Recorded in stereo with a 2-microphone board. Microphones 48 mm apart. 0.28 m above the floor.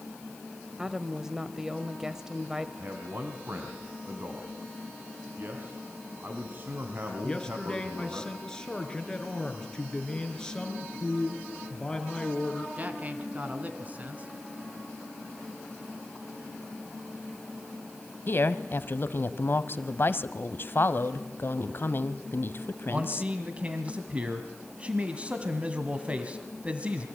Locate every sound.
0.8 s a woman speaking: 10° right (ahead or behind), 0.9 m
2.8 s a man speaking: 45° right (ahead or behind), 2.5 m
7.2 s a man speaking: 15° left (ahead or behind), 4 m
12.8 s a man speaking: 35° right (ahead or behind), 3 m
18.3 s a woman speaking: 50° left (ahead or behind), 1.3 m
22.9 s a man speaking: 25° right (ahead or behind), 2 m